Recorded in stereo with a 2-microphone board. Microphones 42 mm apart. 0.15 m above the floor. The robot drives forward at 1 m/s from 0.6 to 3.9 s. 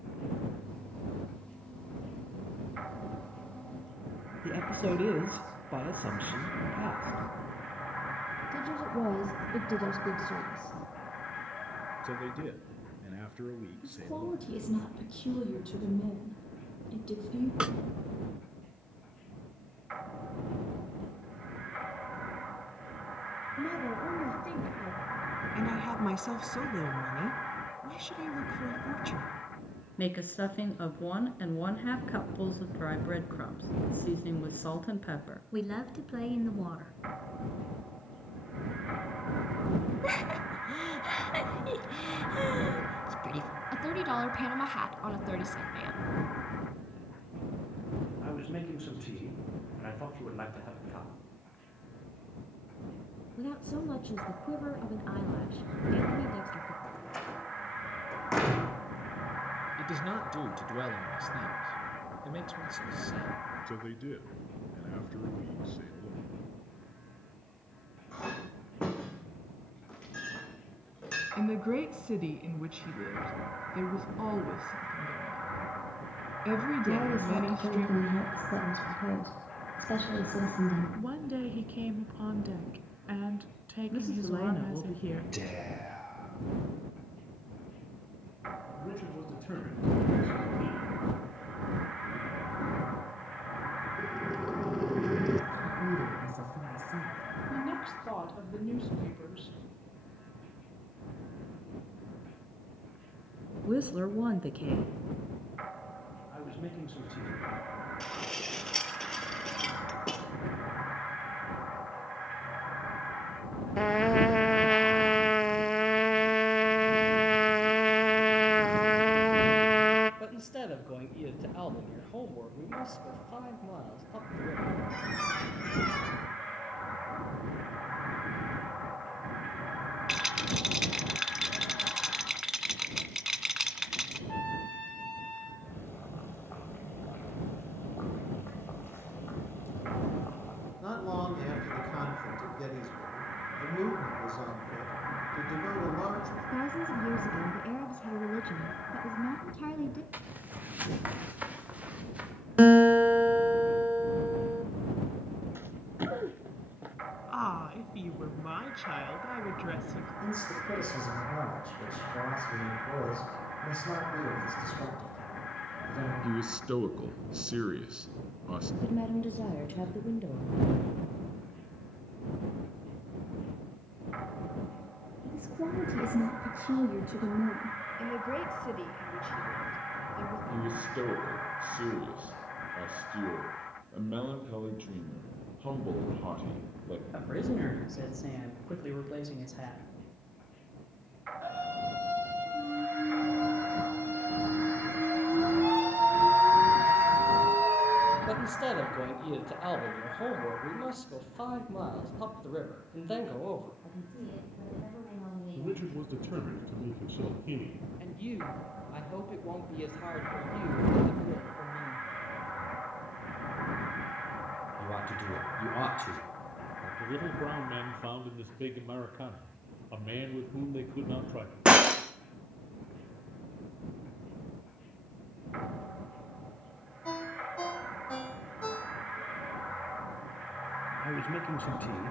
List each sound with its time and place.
4.4 s a man speaking: 40° right (ahead or behind), 3 m
8.5 s a woman speaking: 25° left (ahead or behind), 4.5 m
12.0 s a man speaking: 30° right (ahead or behind), 2 m
13.7 s a woman speaking: 25° left (ahead or behind), 5.5 m
17.6 s a snare drum: 20° right (ahead or behind), 0.7 m
23.6 s a woman speaking: 30° left (ahead or behind), 3 m
25.6 s a woman speaking: 10° right (ahead or behind), 1.1 m
30.0 s a woman speaking: 50° left (ahead or behind), 1.8 m
35.5 s a woman speaking: 10° right (ahead or behind), 1.9 m
40.0 s laughter: 15° left (ahead or behind), 1.2 m
43.7 s a woman speaking: centre (ahead or behind), 1.1 m
48.2 s a man speaking: 15° left (ahead or behind), 9 m
53.4 s a woman speaking: 40° left (ahead or behind), 1.4 m
56.8 s a door slam: 15° left (ahead or behind), 7.5 m
59.8 s a man speaking: 15° right (ahead or behind), 1.7 m
63.7 s a man speaking: 25° left (ahead or behind), 1.8 m
68.1 s a clink: 25° left (ahead or behind), 7 m
71.4 s a woman speaking: 25° right (ahead or behind), 1.2 m
76.9 s a woman speaking: 50° left (ahead or behind), 5 m
81.0 s a woman speaking: 45° right (ahead or behind), 1.5 m
83.9 s a woman speaking: 45° left (ahead or behind), 1.8 m
85.3 s whispering: centre (ahead or behind), 2.5 m
88.8 s a man speaking: 35° left (ahead or behind), 9 m
94.0 s boiling: 5° right (ahead or behind), 1.8 m
95.5 s a woman speaking: 75° right (ahead or behind), 8 m
97.5 s a woman speaking: 20° left (ahead or behind), 5.5 m
103.7 s a woman speaking: 40° right (ahead or behind), 1.5 m
106.3 s a man speaking: 35° left (ahead or behind), 6.5 m
108.0 s dishes clattering: 15° left (ahead or behind), 2.0 m
113.8 s a trumpet: 20° left (ahead or behind), 0.5 m
120.2 s a man speaking: 15° left (ahead or behind), 3 m
124.9 s a squeak: 20° left (ahead or behind), 3 m
130.1 s a rattle: 10° right (ahead or behind), 1.7 m
134.3 s a trumpet: 45° left (ahead or behind), 7 m
135.6 s boiling: 65° left (ahead or behind), 6 m
140.8 s a man speaking: 20° left (ahead or behind), 7.5 m
146.5 s a woman speaking: 35° left (ahead or behind), 1.2 m
150.1 s footsteps: 45° right (ahead or behind), 5 m; by 152.3 s 30° right (ahead or behind), 4.5 m
152.6 s a guitar: 40° right (ahead or behind), 1.3 m
155.6 s running footsteps: 85° right, 1.3 m; by 157.0 s 45° right (ahead or behind), 2.0 m
157.3 s a woman speaking: centre (ahead or behind), 1.4 m
160.2 s a man speaking: 30° left (ahead or behind), 8.5 m
166.2 s a man speaking: 20° right (ahead or behind), 1.7 m
168.8 s a woman speaking: 45° left (ahead or behind), 3 m
175.2 s a woman speaking: 50° right (ahead or behind), 2.5 m
178.0 s a woman speaking: 25° left (ahead or behind), 3.5 m
180.5 s a man speaking: 35° right (ahead or behind), 4.5 m
187.1 s a man speaking: 5° left (ahead or behind), 8 m
191.4 s a scream: 75° right (ahead or behind), 6.5 m
198.3 s a man speaking: 5° left (ahead or behind), 5 m
203.8 s a woman speaking: 35° left (ahead or behind), 8.5 m
205.6 s a man speaking: 70° right (ahead or behind), 5 m
208.0 s a woman speaking: 35° left (ahead or behind), 4 m
214.8 s a man speaking: 50° left (ahead or behind), 5.5 m
217.0 s a man speaking: 65° right (ahead or behind), 3.5 m
221.7 s breaking glass: 25° right (ahead or behind), 3 m
227.1 s a ringtone: 30° left (ahead or behind), 3.5 m
231.0 s a man speaking: 45° left (ahead or behind), 3 m